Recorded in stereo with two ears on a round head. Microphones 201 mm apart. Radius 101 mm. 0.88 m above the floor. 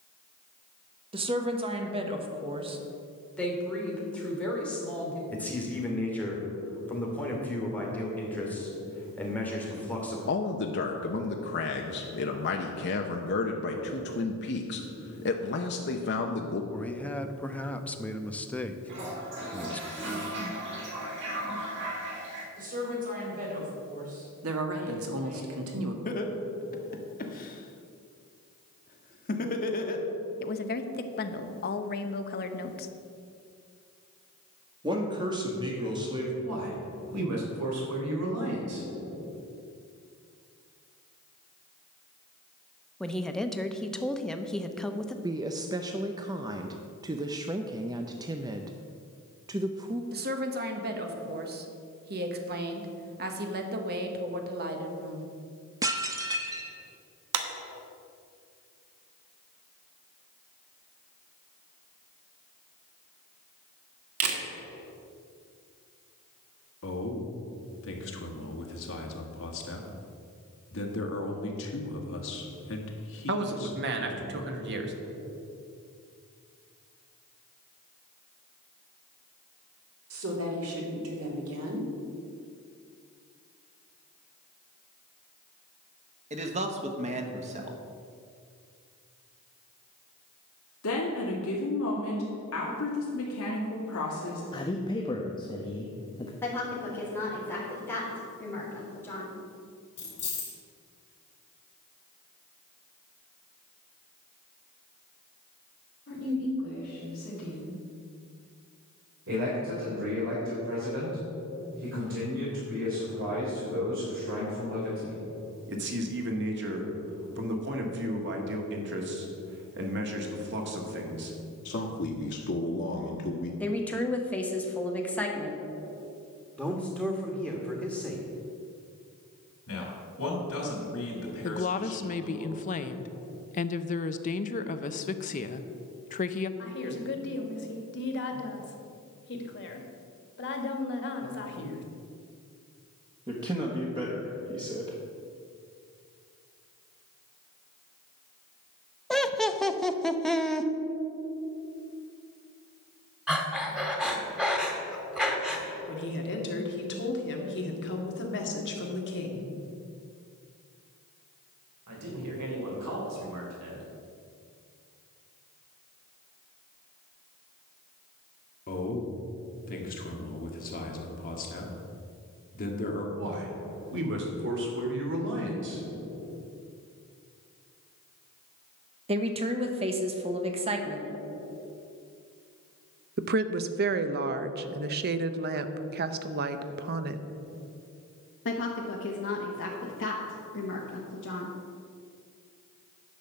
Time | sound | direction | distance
1.1 | a woman speaking | 25° right (ahead or behind) | 1.2 m
3.4 | a woman speaking | 5° left (ahead or behind) | 3 m
5.3 | a man speaking | 5° left (ahead or behind) | 2.5 m
10.3 | a man speaking | 50° left (ahead or behind) | 0.8 m
16.7 | a man speaking | 5° left (ahead or behind) | 0.7 m
18.9 | a toilet flushing | 55° right (ahead or behind) | 3 m
22.6 | a woman speaking | 40° right (ahead or behind) | 4 m
24.4 | a man speaking | 70° right (ahead or behind) | 1.6 m
26.1 | laughter | 40° left (ahead or behind) | 1.4 m
30.4 | a woman speaking | 45° left (ahead or behind) | 0.8 m
34.8 | a man speaking | 20° right (ahead or behind) | 1.8 m
36.4 | a man speaking | 80° right | 3 m
43.0 | a woman speaking | 5° left (ahead or behind) | 0.7 m
45.2 | a woman speaking | 15° right (ahead or behind) | 0.5 m
50.1 | a woman speaking | 45° right (ahead or behind) | 1.3 m
55.8 | dishes clattering | 15° right (ahead or behind) | 0.9 m
57.3 | a clap | 75° right (ahead or behind) | 1.2 m
64.2 | a camera shutter | 75° right (ahead or behind) | 1.9 m
66.8 | a man speaking | 65° left (ahead or behind) | 1.8 m
73.3 | a man speaking | 50° right (ahead or behind) | 1.4 m
80.1 | a woman speaking | 70° right (ahead or behind) | 2.5 m
86.3 | a man speaking | 30° right (ahead or behind) | 1.2 m
90.8 | a woman speaking | 70° left (ahead or behind) | 2.5 m
94.5 | a man speaking | 20° left (ahead or behind) | 0.9 m
96.4 | a woman speaking | 10° left (ahead or behind) | 3.5 m
100.0 | keys jangling | 30° left (ahead or behind) | 4 m
106.1 | a woman speaking | 40° left (ahead or behind) | 3.5 m
109.3 | a man speaking | 55° right (ahead or behind) | 3.5 m
115.7 | a man speaking | 50° right (ahead or behind) | 1.7 m
121.7 | a man speaking | 50° left (ahead or behind) | 1.1 m
123.6 | a woman speaking | 5° left (ahead or behind) | 1.3 m
126.6 | a man speaking | 5° right (ahead or behind) | 1.3 m
129.7 | a man speaking | 70° left (ahead or behind) | 3.5 m
131.4 | a woman speaking | 35° left (ahead or behind) | 0.5 m
136.6 | a woman speaking | 50° left (ahead or behind) | 1.5 m
143.3 | a man speaking | 20° right (ahead or behind) | 1.3 m
149.1 | laughter | centre (ahead or behind) | 0.7 m
153.3 | breathing | 5° right (ahead or behind) | 1.3 m
155.9 | a woman speaking | 55° left (ahead or behind) | 2 m
161.9 | a man speaking | 85° right | 3 m
168.7 | a man speaking | 40° left (ahead or behind) | 1.6 m
173.2 | a man speaking | 55° right (ahead or behind) | 2.5 m
179.1 | a woman speaking | 25° right (ahead or behind) | 1.1 m
183.2 | a woman speaking | 45° right (ahead or behind) | 0.6 m
188.4 | a woman speaking | 55° left (ahead or behind) | 1.2 m